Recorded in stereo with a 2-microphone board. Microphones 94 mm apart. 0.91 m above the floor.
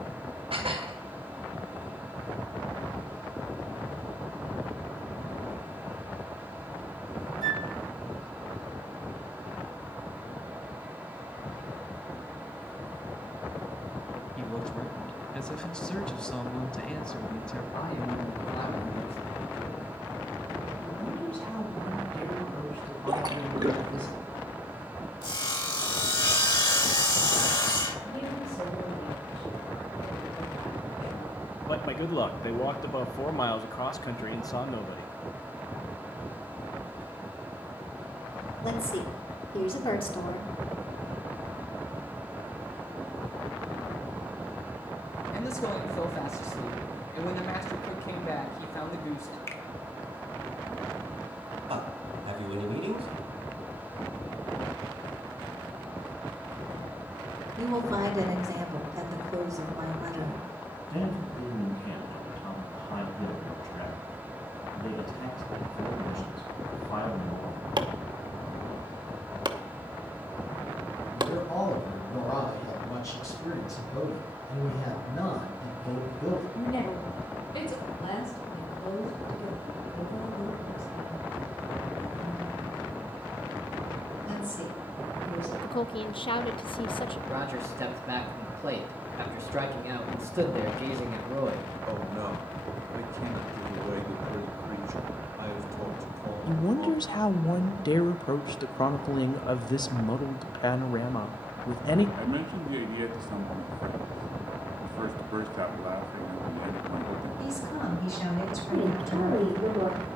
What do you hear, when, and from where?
0.5 s dishes clattering: 75° right (ahead or behind), 3.5 m
7.4 s a flute: 45° left (ahead or behind), 1.3 m
14.4 s a man speaking: 10° left (ahead or behind), 1.2 m
17.7 s a man speaking: 80° left, 3 m
20.8 s a woman speaking: 10° left (ahead or behind), 7.5 m
23.1 s a splash: 45° right (ahead or behind), 1.1 m
25.2 s sawing: 50° left (ahead or behind), 1.7 m
28.1 s a woman speaking: 50° left (ahead or behind), 3.5 m
31.7 s a man speaking: 40° left (ahead or behind), 0.8 m
38.6 s a woman speaking: 70° left (ahead or behind), 2 m
45.3 s a man speaking: 30° left (ahead or behind), 1.5 m
49.5 s a finger snap: 30° left (ahead or behind), 1.1 m
51.7 s a man speaking: 85° right, 2.5 m
57.6 s a woman speaking: 35° right (ahead or behind), 2 m
60.9 s a man speaking: 40° left (ahead or behind), 7.5 m
67.8 s chopping: 50° right (ahead or behind), 0.8 m
71.1 s a man speaking: 35° left (ahead or behind), 6.5 m
76.5 s a woman speaking: 50° left (ahead or behind), 1.5 m
77.9 s a woman speaking: 80° left, 4.5 m
84.2 s a woman speaking: 20° right (ahead or behind), 6 m
85.6 s a woman speaking: 60° left (ahead or behind), 0.5 m
87.3 s a man speaking: 25° right (ahead or behind), 1.5 m
91.9 s a man speaking: 30° right (ahead or behind), 1.5 m
96.5 s a woman speaking: 50° left (ahead or behind), 0.6 m
102.2 s a man speaking: 50° right (ahead or behind), 1.1 m
107.4 s a woman speaking: 35° left (ahead or behind), 7 m
108.7 s a woman speaking: 75° right (ahead or behind), 3 m